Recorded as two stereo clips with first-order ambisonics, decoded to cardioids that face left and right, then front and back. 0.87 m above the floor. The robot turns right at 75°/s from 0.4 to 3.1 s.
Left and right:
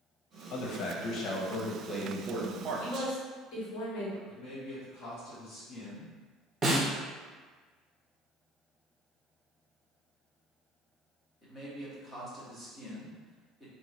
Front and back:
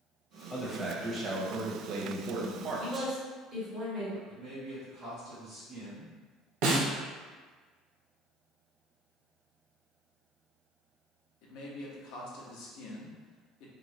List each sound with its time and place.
0.5 s a man speaking: 70° left, 0.6 m; by 3.1 s 95° right, 0.6 m
2.8 s a man speaking: 85° left, 1.7 m; by 4.2 s 105° left, 1.7 m
4.3 s a man speaking: 110° left, 1.3 m
6.6 s a snare drum: 160° right, 0.7 m
11.4 s a man speaking: 15° left, 0.8 m